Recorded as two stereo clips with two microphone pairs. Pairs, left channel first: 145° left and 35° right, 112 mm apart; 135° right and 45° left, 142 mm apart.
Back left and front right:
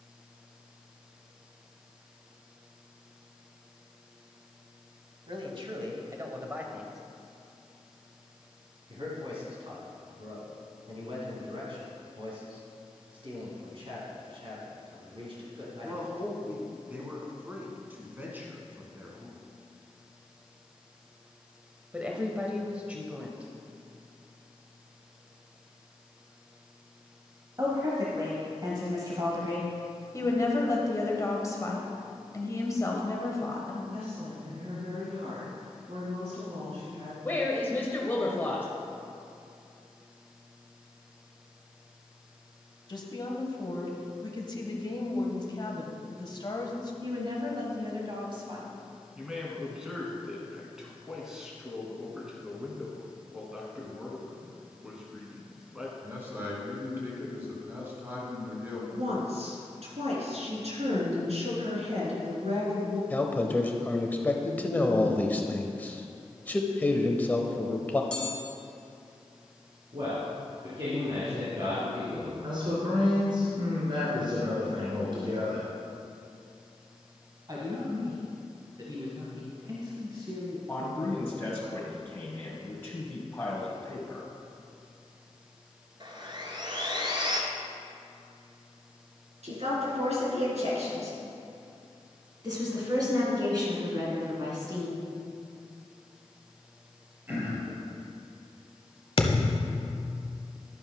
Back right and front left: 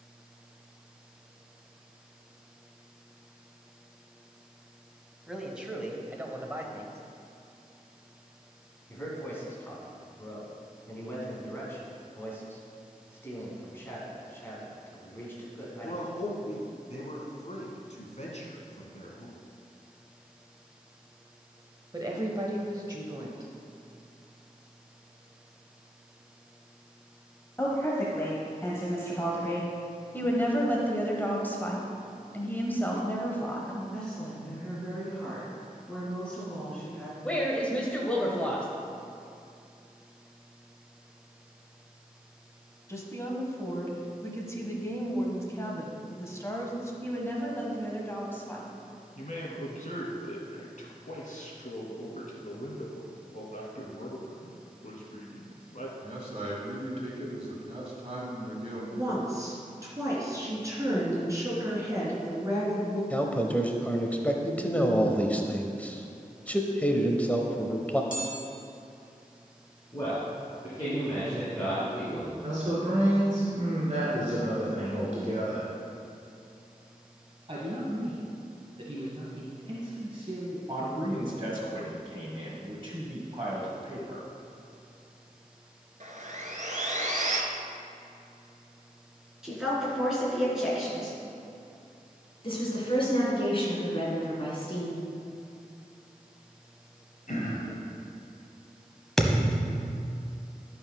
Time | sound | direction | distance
5.3 | a man speaking | 40° right | 1.5 m
8.9 | a man speaking | 65° right | 3 m
15.8 | a man speaking | 110° right | 2 m
21.9 | a woman speaking | 35° left | 0.9 m
27.6 | a woman speaking | 75° right | 1.2 m
30.1 | a woman speaking | 160° left | 1.4 m
33.9 | a woman speaking | 55° right | 3 m
37.2 | a woman speaking | 155° left | 1.3 m
42.9 | a woman speaking | 165° left | 1.3 m
47.0 | a woman speaking | 65° right | 2 m
49.1 | a man speaking | 120° right | 2.5 m
56.0 | a man speaking | 30° left | 2.0 m
58.9 | a woman speaking | 25° right | 3 m
63.1 | a man speaking | 165° left | 0.9 m
68.1 | a chime | 135° right | 3.5 m
69.9 | a man speaking | 75° right | 3.5 m
72.4 | a man speaking | 5° right | 2.5 m
77.5 | a man speaking | 10° left | 1.5 m
80.7 | a man speaking | 85° left | 1.5 m
86.0 | sawing | 15° left | 1.1 m
89.4 | a woman speaking | 45° right | 3.5 m
92.4 | a woman speaking | 90° right | 3 m
97.3 | throat clearing | 110° right | 3.5 m
99.2 | a thud | 135° left | 0.8 m